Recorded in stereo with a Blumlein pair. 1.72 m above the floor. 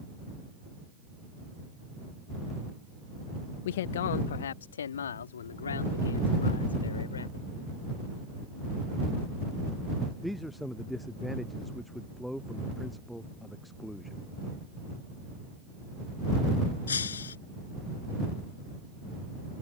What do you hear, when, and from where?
3.6 s a man speaking: 55° left; by 7.5 s 70° left
10.2 s a man speaking: straight ahead
16.9 s breaking glass: 70° left